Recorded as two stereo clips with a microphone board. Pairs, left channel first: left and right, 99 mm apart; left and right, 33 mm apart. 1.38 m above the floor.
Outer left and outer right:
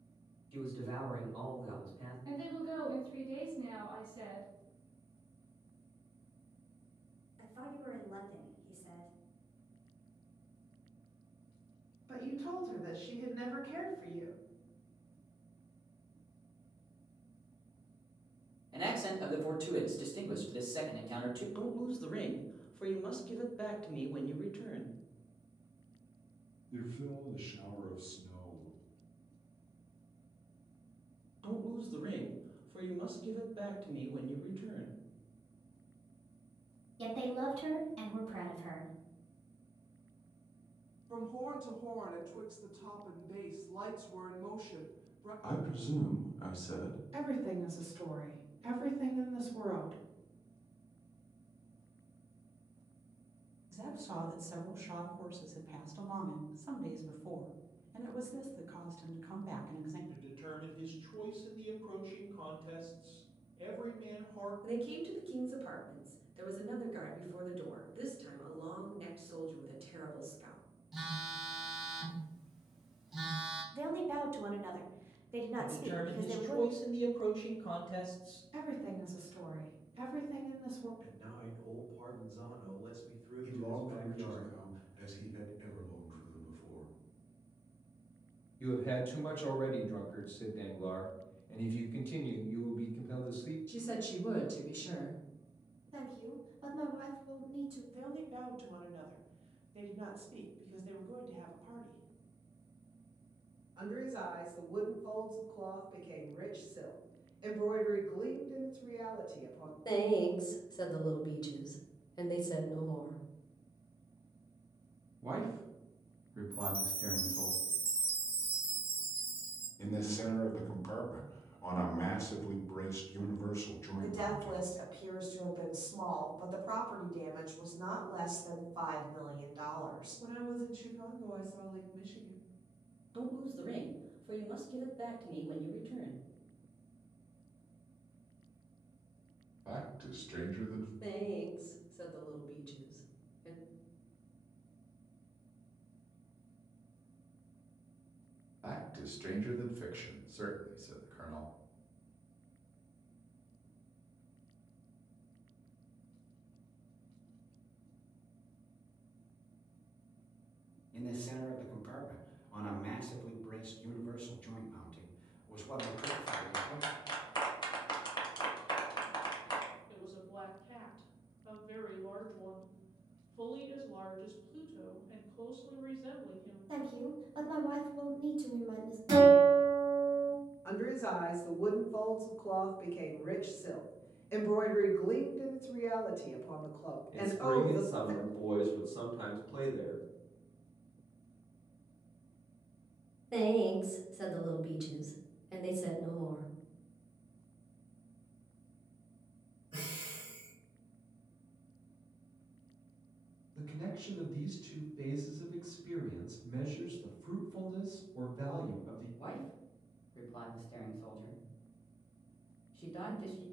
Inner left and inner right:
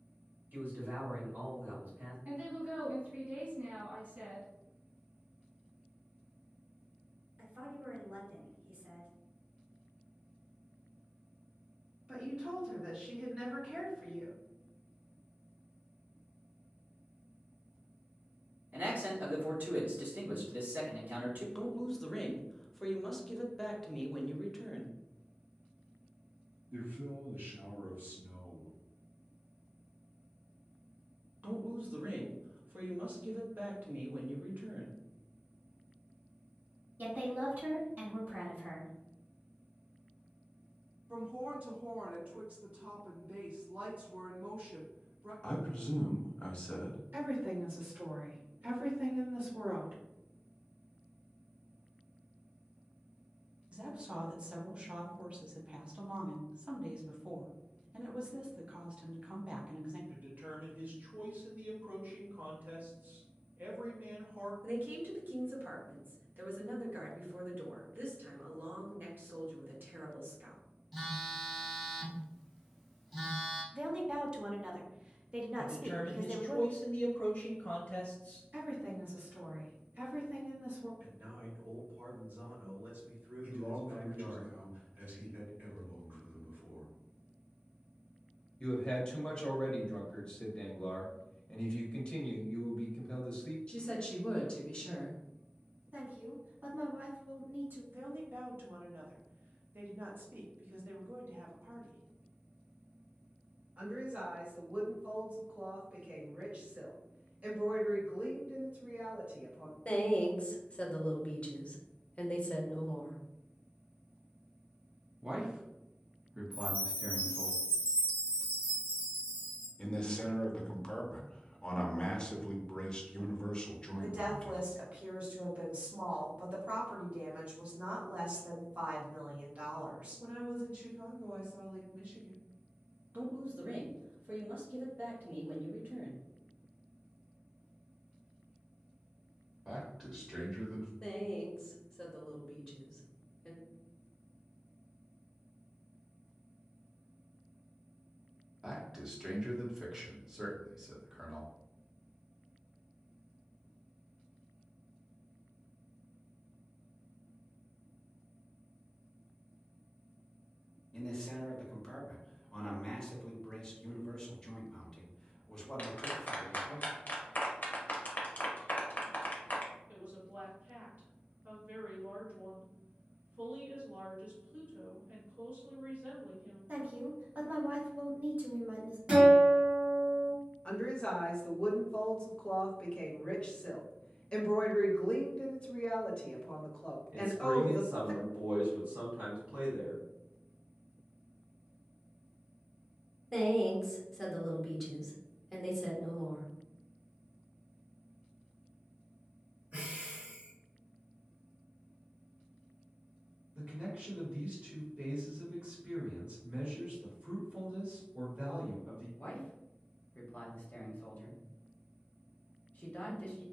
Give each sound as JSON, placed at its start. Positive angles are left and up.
{"t": 0.5, "sound": "a man speaking", "side_deg": -80, "distance_m": 1.6}
{"t": 2.2, "sound": "a woman speaking", "side_deg": -55, "distance_m": 1.1}
{"t": 7.4, "sound": "a woman speaking", "side_deg": -65, "distance_m": 1.6}
{"t": 12.1, "sound": "a woman speaking", "side_deg": -35, "distance_m": 1.0}
{"t": 18.7, "sound": "a man speaking", "side_deg": -65, "distance_m": 1.3}
{"t": 21.6, "sound": "a woman speaking", "side_deg": 10, "distance_m": 0.5}
{"t": 26.7, "sound": "a man speaking", "side_deg": -65, "distance_m": 1.7}
{"t": 31.4, "sound": "a woman speaking", "side_deg": -60, "distance_m": 1.0}
{"t": 37.0, "sound": "a woman speaking", "side_deg": -75, "distance_m": 1.6}
{"t": 41.1, "sound": "a woman speaking", "side_deg": -45, "distance_m": 1.5}
{"t": 45.4, "sound": "a man speaking", "side_deg": 55, "distance_m": 0.6}
{"t": 47.1, "sound": "a woman speaking", "side_deg": -75, "distance_m": 1.1}
{"t": 53.7, "sound": "a woman speaking", "side_deg": -25, "distance_m": 0.7}
{"t": 60.1, "sound": "a man speaking", "side_deg": -60, "distance_m": 0.9}
{"t": 64.6, "sound": "a woman speaking", "side_deg": -70, "distance_m": 0.8}
{"t": 70.9, "sound": "a phone buzzing", "side_deg": -5, "distance_m": 0.6}
{"t": 73.7, "sound": "a woman speaking", "side_deg": -25, "distance_m": 0.5}
{"t": 75.6, "sound": "a man speaking", "side_deg": 50, "distance_m": 0.6}
{"t": 78.5, "sound": "a woman speaking", "side_deg": -65, "distance_m": 1.0}
{"t": 81.0, "sound": "a man speaking", "side_deg": -70, "distance_m": 1.4}
{"t": 83.4, "sound": "a man speaking", "side_deg": -75, "distance_m": 1.4}
{"t": 88.6, "sound": "a man speaking", "side_deg": 20, "distance_m": 0.8}
{"t": 93.7, "sound": "a woman speaking", "side_deg": 25, "distance_m": 1.3}
{"t": 95.9, "sound": "a woman speaking", "side_deg": -65, "distance_m": 1.3}
{"t": 97.9, "sound": "a woman speaking", "side_deg": -80, "distance_m": 0.7}
{"t": 103.8, "sound": "a woman speaking", "side_deg": -45, "distance_m": 1.4}
{"t": 109.8, "sound": "a woman speaking", "side_deg": 40, "distance_m": 0.6}
{"t": 115.2, "sound": "a man speaking", "side_deg": -30, "distance_m": 0.8}
{"t": 116.5, "sound": "a chime", "side_deg": -60, "distance_m": 1.1}
{"t": 119.8, "sound": "a man speaking", "side_deg": 30, "distance_m": 0.6}
{"t": 124.0, "sound": "a woman speaking", "side_deg": -45, "distance_m": 1.1}
{"t": 130.2, "sound": "a woman speaking", "side_deg": -55, "distance_m": 1.3}
{"t": 133.1, "sound": "a woman speaking", "side_deg": -60, "distance_m": 1.1}
{"t": 139.7, "sound": "a man speaking", "side_deg": -20, "distance_m": 1.1}
{"t": 141.0, "sound": "a woman speaking", "side_deg": 15, "distance_m": 0.6}
{"t": 148.6, "sound": "a man speaking", "side_deg": -20, "distance_m": 0.9}
{"t": 160.9, "sound": "a man speaking", "side_deg": 15, "distance_m": 0.8}
{"t": 165.8, "sound": "a clap", "side_deg": 45, "distance_m": 0.6}
{"t": 169.9, "sound": "a woman speaking", "side_deg": -55, "distance_m": 1.5}
{"t": 176.7, "sound": "a woman speaking", "side_deg": -55, "distance_m": 0.9}
{"t": 179.1, "sound": "a guitar", "side_deg": -35, "distance_m": 1.7}
{"t": 180.7, "sound": "a woman speaking", "side_deg": 25, "distance_m": 0.7}
{"t": 187.1, "sound": "a man speaking", "side_deg": -55, "distance_m": 1.8}
{"t": 193.3, "sound": "a woman speaking", "side_deg": -5, "distance_m": 1.0}
{"t": 199.7, "sound": "breathing", "side_deg": -50, "distance_m": 1.6}
{"t": 203.6, "sound": "a man speaking", "side_deg": -40, "distance_m": 1.2}
{"t": 209.2, "sound": "a man speaking", "side_deg": 50, "distance_m": 0.6}